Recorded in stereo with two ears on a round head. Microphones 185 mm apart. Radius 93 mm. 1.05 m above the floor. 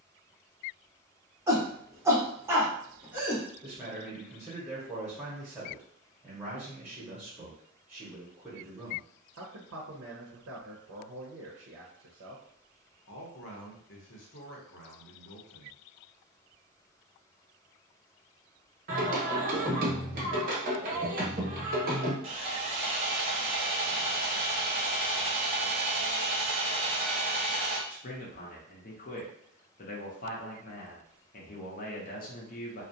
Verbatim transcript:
This matter may be considered therefore as finally settled, and rising as she thus spoke, she would have quitted the room. How could Papa manage without her for a whole year, she asked herself. All ground is historic ground in Wilton. Spring upon it, and be quick, for they will fight like mad, and he will lay a dozen of you by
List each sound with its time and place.
1.5 s a shout: 15° right (ahead or behind), 0.7 m; by 3.4 s 5° right (ahead or behind), 1.1 m
3.6 s a man speaking: 5° right (ahead or behind), 0.8 m
9.4 s a man speaking: 70° right (ahead or behind), 0.6 m
13.1 s a man speaking: 60° left (ahead or behind), 0.8 m
18.9 s singing: 40° right (ahead or behind), 0.9 m
22.2 s sawing: 30° right (ahead or behind), 0.7 m
27.9 s a man speaking: 40° left (ahead or behind), 0.6 m